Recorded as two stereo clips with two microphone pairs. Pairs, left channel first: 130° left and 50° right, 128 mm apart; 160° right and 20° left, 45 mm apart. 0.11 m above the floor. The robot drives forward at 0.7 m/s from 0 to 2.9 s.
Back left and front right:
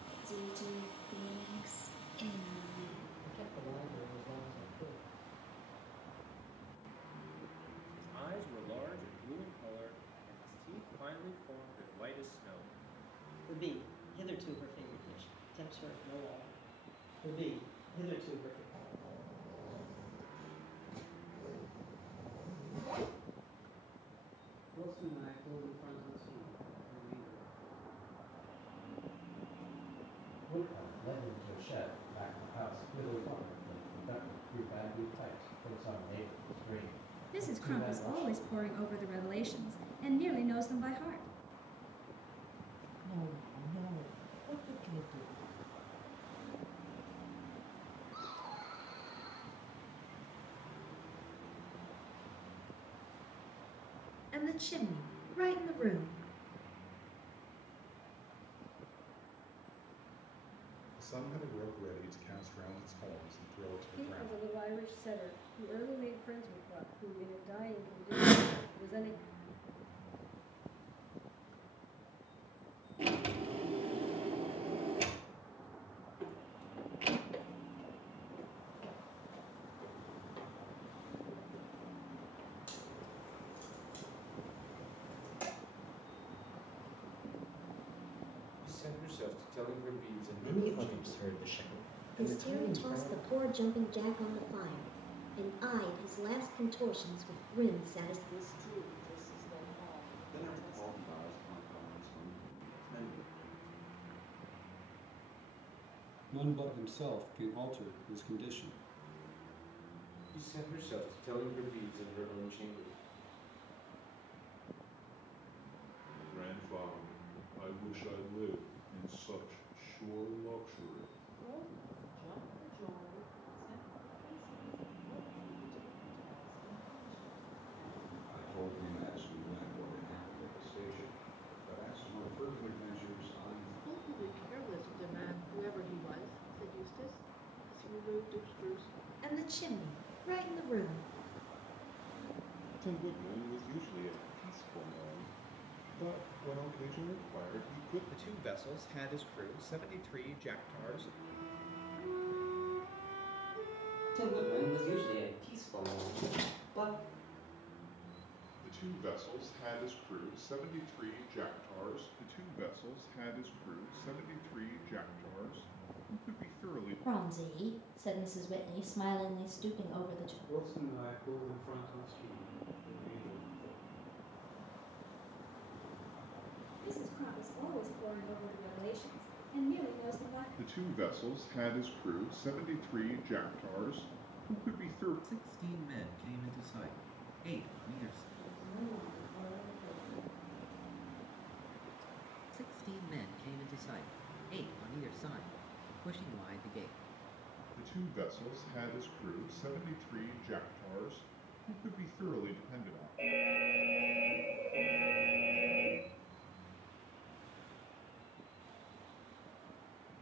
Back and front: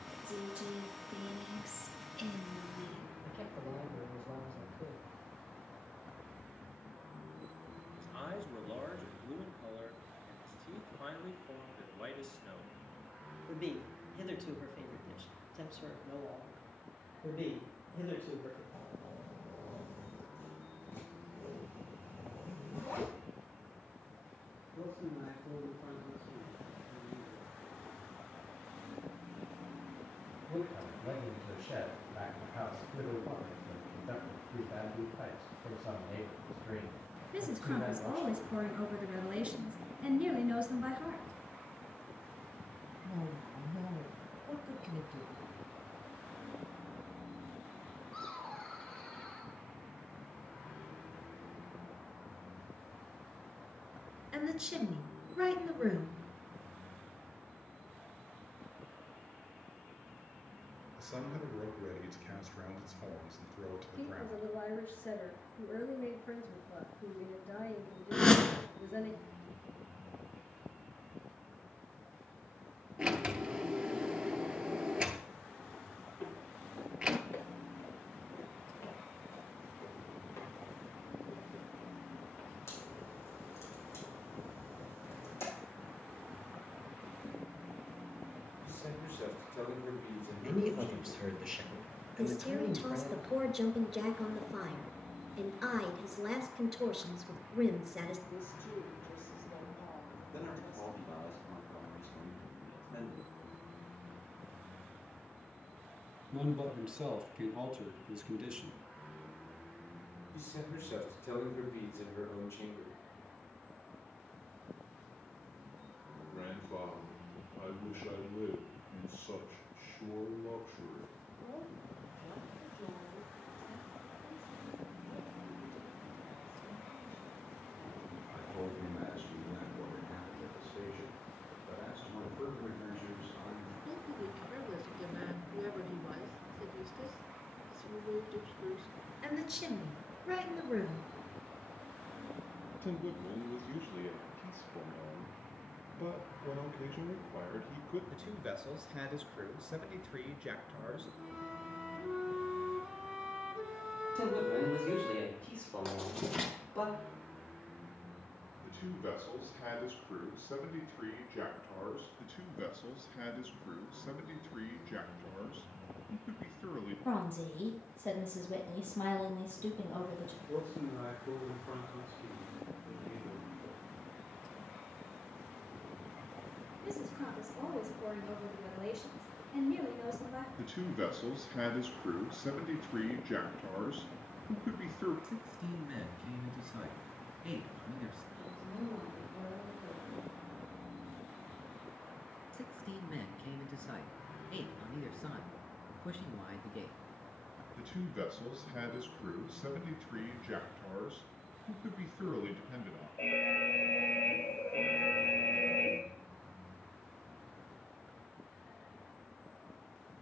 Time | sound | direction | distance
0.2 | a woman speaking | 5° right | 2.0 m
3.2 | a man speaking | 140° left | 4.5 m
8.0 | a man speaking | 100° right | 1.5 m
13.5 | a man speaking | 125° left | 2 m
17.2 | a man speaking | 160° left | 4 m
18.7 | a zipper | 150° right | 6 m
24.7 | a man speaking | 150° right | 4.5 m
30.5 | a man speaking | 115° left | 6 m
37.3 | a woman speaking | 35° left | 1.5 m
43.0 | a woman speaking | 60° right | 1.8 m
48.1 | laughter | 145° left | 1.9 m
54.3 | a woman speaking | 65° left | 1.4 m
61.0 | a man speaking | 95° left | 2 m
64.0 | a woman speaking | 160° right | 2 m
68.1 | a whoosh | 170° left | 0.8 m
73.0 | a sliding door | 50° right | 0.8 m
76.2 | footsteps | 135° right | 5.5 m
82.7 | a crack | 155° right | 5.5 m
88.6 | a man speaking | 140° right | 5.5 m
90.3 | a man speaking | 95° left | 2 m
92.2 | a woman speaking | 70° right | 1.9 m
98.3 | a woman speaking | 175° right | 3 m
100.3 | a man speaking | 170° right | 6 m
106.3 | a man speaking | 50° right | 1.7 m
110.3 | a man speaking | 160° right | 5 m
116.3 | a man speaking | 150° right | 6 m
121.4 | a woman speaking | 155° right | 5 m
128.3 | a man speaking | 155° left | 4.5 m
133.8 | a woman speaking | 70° left | 1.2 m
139.2 | a woman speaking | 95° left | 1.8 m
142.8 | a man speaking | 175° right | 2.0 m
148.1 | a man speaking | 50° left | 1.2 m
151.2 | a flute | 55° right | 1.9 m
154.2 | a man speaking | 135° left | 5.5 m
155.8 | writing | 120° left | 2.5 m
158.6 | a man speaking | 140° right | 4.5 m
162.2 | a man speaking | 175° left | 1.4 m
167.1 | a woman speaking | 160° left | 3 m
170.5 | a man speaking | 150° left | 6.5 m
176.8 | a woman speaking | 100° left | 6.5 m
180.6 | a man speaking | 100° right | 1.1 m
185.2 | a man speaking | 25° left | 1.7 m
188.3 | a woman speaking | 140° left | 4.5 m
192.5 | a man speaking | 155° right | 1.2 m
197.8 | a man speaking | 25° right | 1.4 m
203.2 | an alarm | 130° right | 1.4 m